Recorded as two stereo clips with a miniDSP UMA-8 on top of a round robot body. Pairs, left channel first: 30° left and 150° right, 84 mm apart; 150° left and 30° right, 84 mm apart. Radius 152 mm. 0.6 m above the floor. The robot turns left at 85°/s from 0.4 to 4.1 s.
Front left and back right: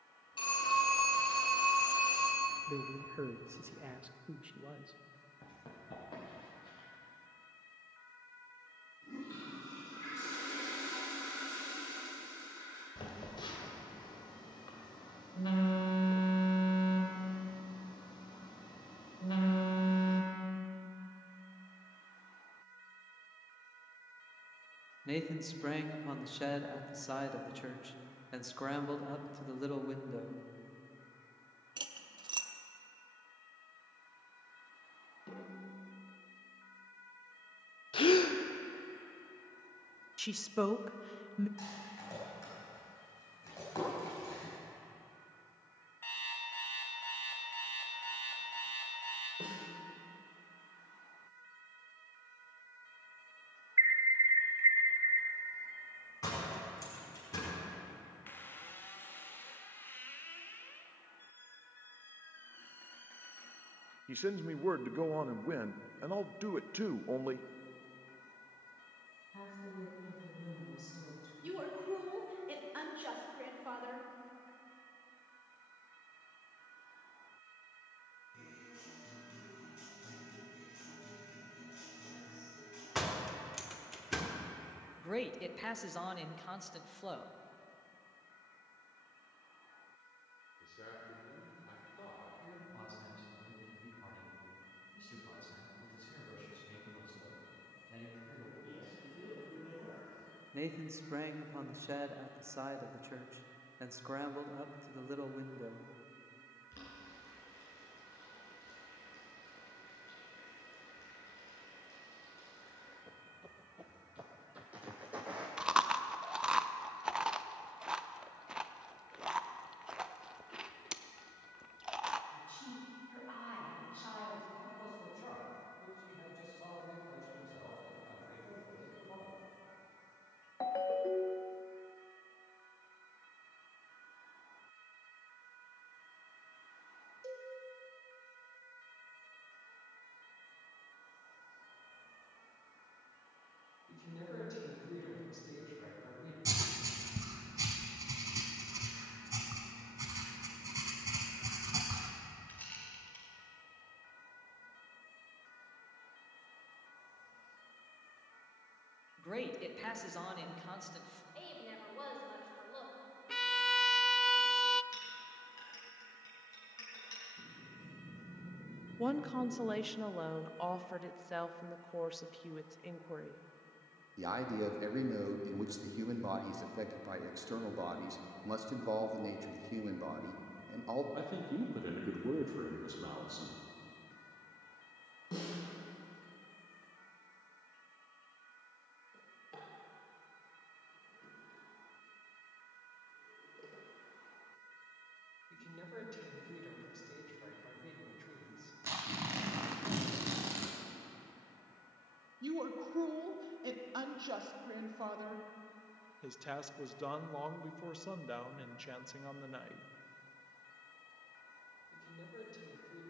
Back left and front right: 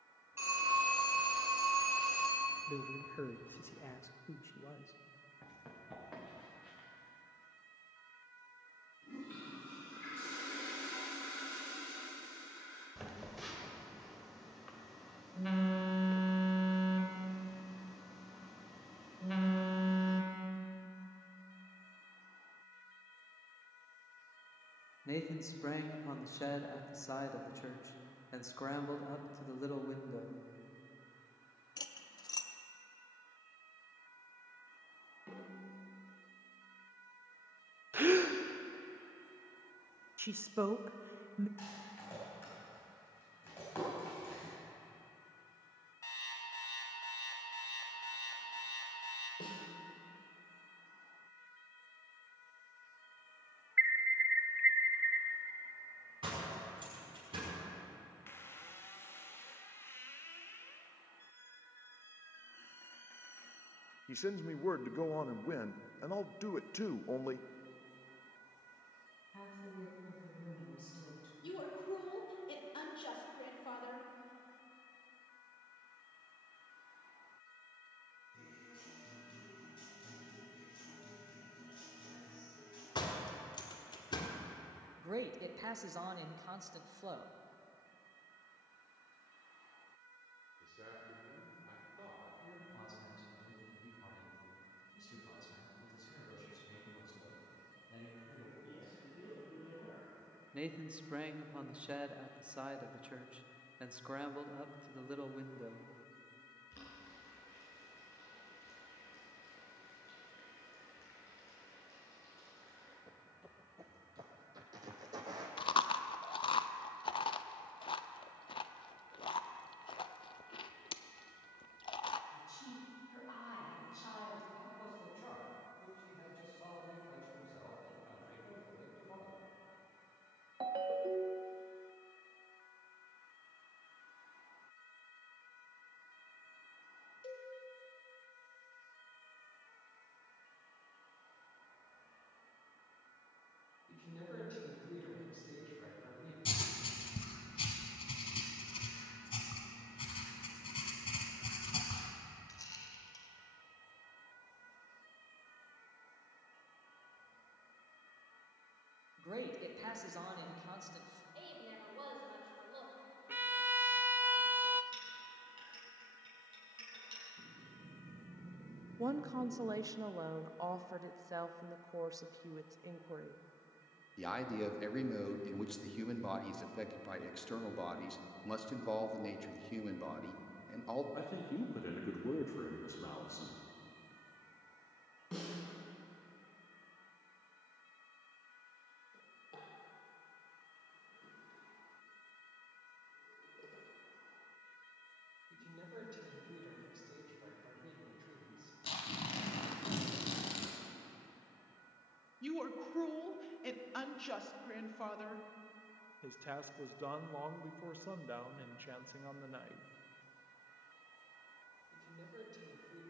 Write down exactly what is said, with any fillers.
Mildred heard Sissy ask who she was. Nathan sprang upon the shed at the side of the church, and scrambled up to the little window. She spoke. He sends me word to go on and win, and I'll do it too, only... Half the width of the room was filled. You are cruel and unjust, grandfather. Great, it passes on in constant flow. This afternoon, I thought... Here at the Potsdams Political Review Party, Mister Potsdam pulled his hairbrushes painted on stove, adding clear wood. Yes, we did. Here they were. Nathan sprang upon the shed at the side of the church, and scrambled up to the little window. Her eye, child. That was the chart, which he had just solidly pledged himself and the country fulfilling tomorrow. You can never attain freedom from stage fright by reading. Great, it passes on in constant... F Abe never was much for look. One consolation alone offered itself in the course of Hewitt's inquiry. The idea of every mode in which the human body is affected by external bodies must involve the nature of the human body, and all... I think you put in a good word for him, Miss Malleson. You can never attain freedom from stage fright by reading the treatise. You are cruel and unjust, grandfather. His task was done long before sundown in Chancing on the Night. You can never attain freedom.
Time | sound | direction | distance
0.4 | a phone ringing | 30° left | 5 m
2.7 | a man speaking | 90° right | 0.8 m
5.4 | running footsteps | 55° left | 4.5 m
9.0 | a toilet flushing | 85° left | 7 m
13.0 | a phone buzzing | 60° left | 1.6 m
25.1 | a man speaking | 120° left | 1.4 m
31.8 | cutlery clinking | 170° right | 0.7 m
35.3 | a snare drum | 40° left | 3 m
37.9 | a gasp | 35° left | 0.6 m
40.2 | a woman speaking | 60° right | 0.8 m
41.6 | a rattle | 85° left | 5 m
46.0 | an alarm clock | 95° left | 2.5 m
49.4 | a snare drum | 140° left | 2 m
53.8 | an alarm | 100° right | 1.1 m
56.2 | a door slam | 15° right | 5.5 m
58.3 | a squeak | 90° left | 1.0 m
64.1 | a man speaking | 170° left | 0.6 m
69.3 | a woman speaking | 80° left | 6 m
71.4 | a woman speaking | 140° left | 2.5 m
78.3 | a guitar | 130° left | 6.5 m
83.0 | a door slam | 125° left | 1.7 m
85.0 | a man speaking | 55° right | 0.8 m
90.6 | a man speaking | 5° left | 2.5 m
92.4 | a man speaking | 105° left | 4.5 m
98.6 | a man speaking | 110° left | 5.5 m
100.5 | a man speaking | 105° right | 1.1 m
106.7 | boiling | 90° left | 4.5 m
113.1 | footsteps | 110° left | 0.6 m
115.6 | chewing | 130° left | 0.5 m
122.3 | a woman speaking | 100° left | 5 m
124.5 | a man speaking | 80° left | 6 m
130.6 | a ringtone | 15° right | 0.8 m
137.2 | a cowbell | 165° left | 1.8 m
143.9 | a man speaking | 80° left | 7 m
146.4 | writing | 160° left | 1.0 m
152.5 | a rattle | 100° left | 1.8 m
159.2 | a man speaking | 55° right | 1.6 m
161.3 | a woman speaking | 45° right | 3.5 m
163.3 | a violin | 50° right | 0.6 m
164.9 | a clink | 15° right | 4 m
167.4 | breathing | 70° right | 0.5 m
169.0 | a woman speaking | 60° right | 0.7 m
174.2 | a man speaking | 125° right | 1.4 m
181.1 | a man speaking | 170° right | 1.3 m
185.3 | a snare drum | 70° left | 5.5 m
189.1 | a drawer | 115° left | 4.5 m
195.5 | a man speaking | 55° right | 3.5 m
198.8 | tearing paper | 150° left | 0.7 m
202.4 | a woman speaking | 125° right | 1.2 m
206.2 | a man speaking | 70° right | 0.8 m
211.9 | a man speaking | 5° left | 2.5 m